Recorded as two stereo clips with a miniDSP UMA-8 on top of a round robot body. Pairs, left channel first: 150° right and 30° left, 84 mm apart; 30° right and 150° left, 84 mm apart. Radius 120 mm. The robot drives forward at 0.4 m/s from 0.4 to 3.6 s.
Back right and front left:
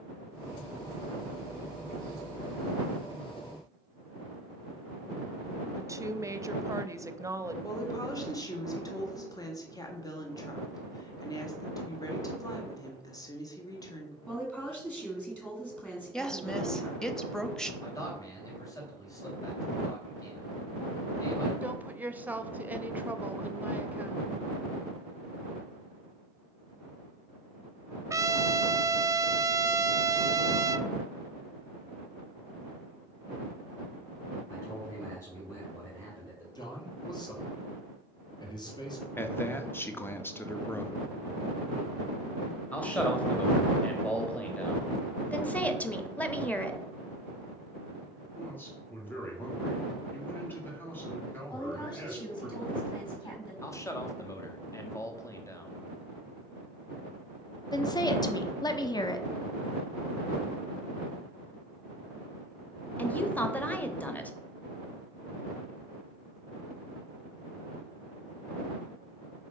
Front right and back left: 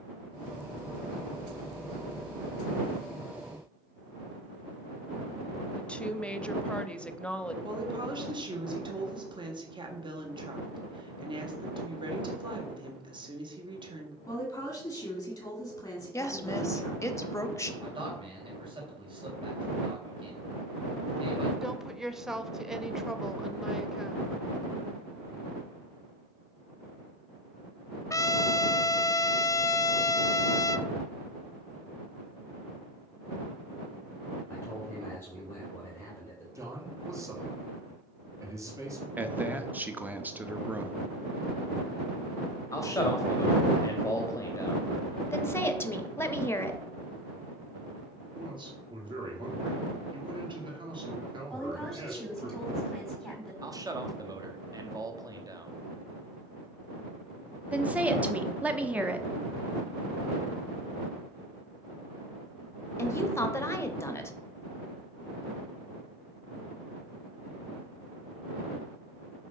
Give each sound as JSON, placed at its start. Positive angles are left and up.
{"t": 5.8, "sound": "a woman speaking", "azimuth_deg": 40, "distance_m": 0.7}
{"t": 7.6, "sound": "a woman speaking", "azimuth_deg": 170, "distance_m": 1.7}
{"t": 14.3, "sound": "a woman speaking", "azimuth_deg": -80, "distance_m": 2.0}
{"t": 16.1, "sound": "a woman speaking", "azimuth_deg": -70, "distance_m": 1.0}
{"t": 17.8, "sound": "a man speaking", "azimuth_deg": 160, "distance_m": 2.5}
{"t": 21.6, "sound": "a woman speaking", "azimuth_deg": 70, "distance_m": 0.8}
{"t": 28.1, "sound": "a trumpet", "azimuth_deg": 0, "distance_m": 0.6}
{"t": 34.5, "sound": "a man speaking", "azimuth_deg": -95, "distance_m": 2.0}
{"t": 36.5, "sound": "a man speaking", "azimuth_deg": -165, "distance_m": 2.0}
{"t": 39.2, "sound": "a man speaking", "azimuth_deg": -165, "distance_m": 0.7}
{"t": 42.7, "sound": "a man speaking", "azimuth_deg": -80, "distance_m": 1.1}
{"t": 45.3, "sound": "a woman speaking", "azimuth_deg": -85, "distance_m": 1.0}
{"t": 48.4, "sound": "a man speaking", "azimuth_deg": 145, "distance_m": 2.5}
{"t": 51.5, "sound": "a woman speaking", "azimuth_deg": -115, "distance_m": 4.0}
{"t": 53.6, "sound": "a man speaking", "azimuth_deg": 170, "distance_m": 1.3}
{"t": 57.7, "sound": "a woman speaking", "azimuth_deg": -140, "distance_m": 1.1}
{"t": 63.0, "sound": "a woman speaking", "azimuth_deg": -85, "distance_m": 1.1}